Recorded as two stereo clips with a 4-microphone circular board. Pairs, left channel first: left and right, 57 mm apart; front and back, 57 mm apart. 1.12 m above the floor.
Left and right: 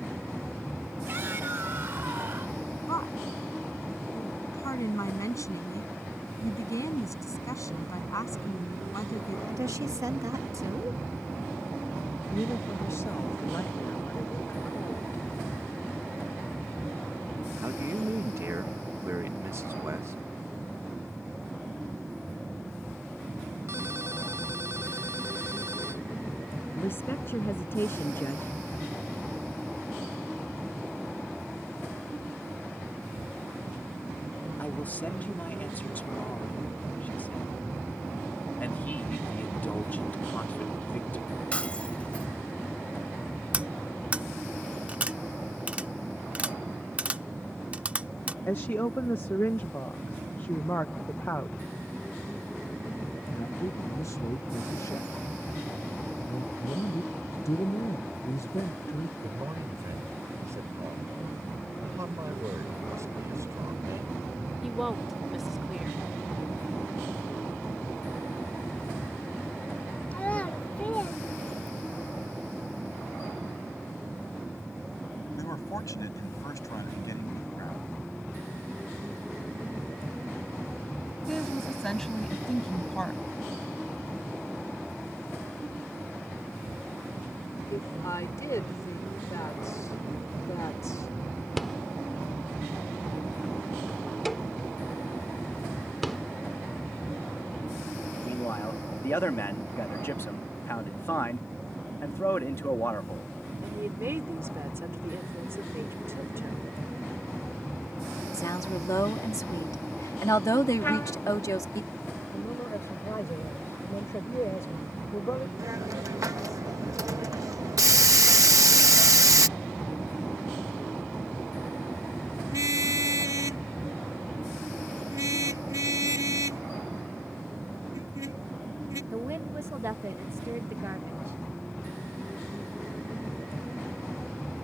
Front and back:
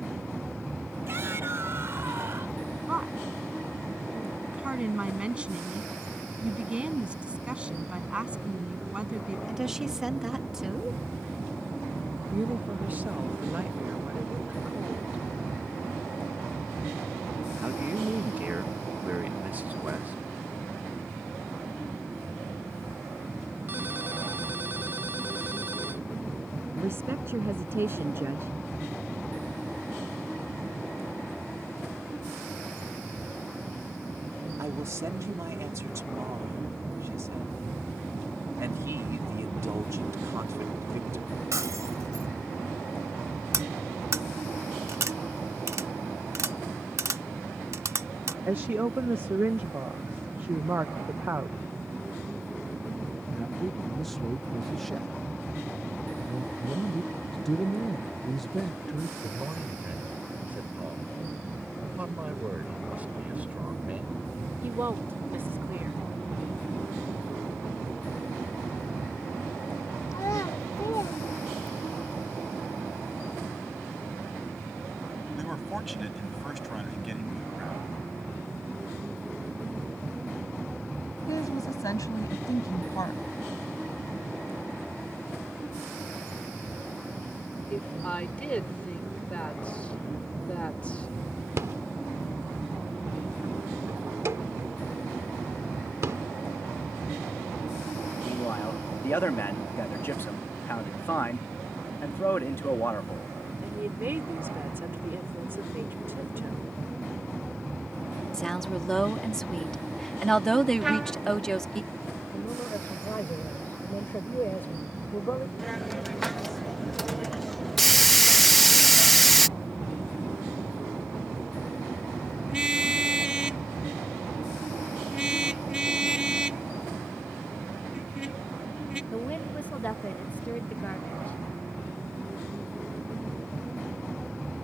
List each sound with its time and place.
1.1 s a shout: 140° right; by 2.6 s 135° right
2.9 s a woman speaking: 110° left
9.5 s a woman speaking: 100° right
12.3 s a woman speaking: 120° left
17.6 s a man speaking: 125° right
23.7 s a ringtone: 125° right
26.7 s a woman speaking: 135° left
34.6 s a man speaking: 145° left
41.5 s breaking glass: 155° left
43.5 s cutlery clinking: 155° right
48.5 s a woman speaking: 130° left
53.3 s a man speaking: 85° left
59.2 s a man speaking: 115° right
64.6 s a woman speaking: 175° right
70.1 s a child speaking: 25° left
75.4 s a man speaking: 90° left
81.3 s a woman speaking: 5° left
87.7 s a woman speaking: 65° left
91.6 s a rattle: 175° left
98.2 s a man speaking: 45° left
103.6 s a woman speaking: 130° right
108.3 s a woman speaking: 80° left
110.8 s a trumpet: 95° left
112.3 s a man speaking: 55° left
115.6 s a hiss: 85° right
122.5 s a car horn: 105° right
129.1 s a woman speaking: 55° right